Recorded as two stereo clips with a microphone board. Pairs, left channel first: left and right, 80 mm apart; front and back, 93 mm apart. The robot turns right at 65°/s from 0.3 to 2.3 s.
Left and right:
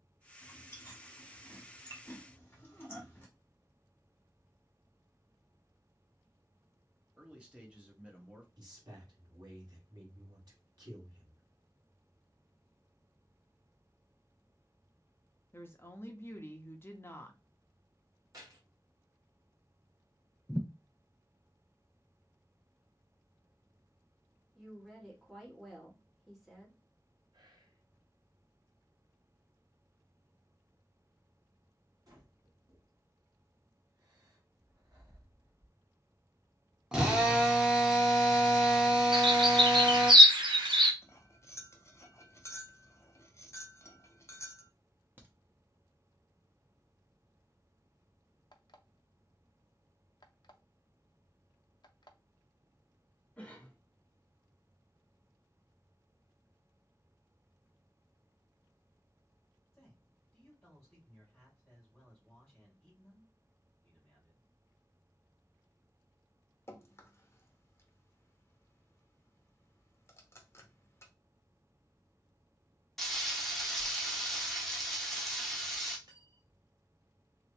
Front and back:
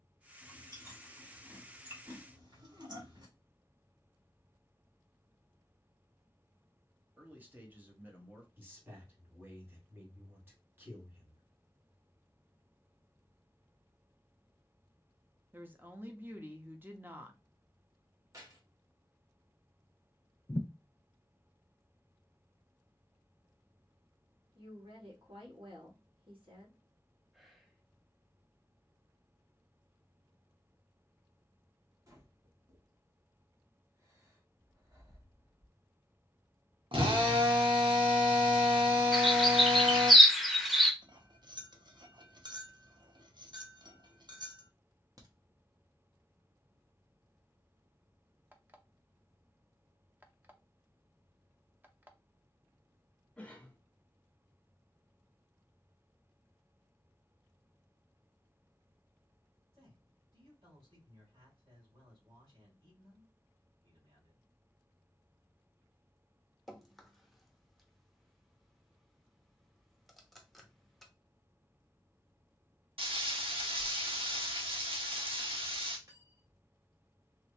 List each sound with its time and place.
0.4 s chewing: 30° left, 1.6 m; by 3.3 s 150° left, 1.6 m
7.2 s a man speaking: 145° right, 1.0 m
8.6 s a man speaking: 115° right, 1.9 m
15.5 s a woman speaking: 125° left, 0.8 m
18.3 s keys jangling: 130° right, 1.6 m
20.5 s a thud: 10° left, 0.7 m
24.6 s a woman speaking: 175° left, 2 m
27.3 s whispering: 90° right, 1.0 m
32.1 s breathing: 130° right, 1.5 m
36.9 s a drill: 170° right, 1.2 m
39.1 s a bird: 90° right, 0.8 m
41.0 s cutlery clinking: 145° left, 0.7 m
45.2 s a crack: 150° right, 1.0 m
48.5 s an alarm clock: 110° left, 0.6 m
53.4 s a cough: 50° left, 1.1 m
59.7 s a man speaking: 160° left, 2 m
66.7 s dripping: 90° left, 0.8 m
73.0 s frying: 175° left, 1.0 m
76.1 s cutlery clinking: 130° right, 1.6 m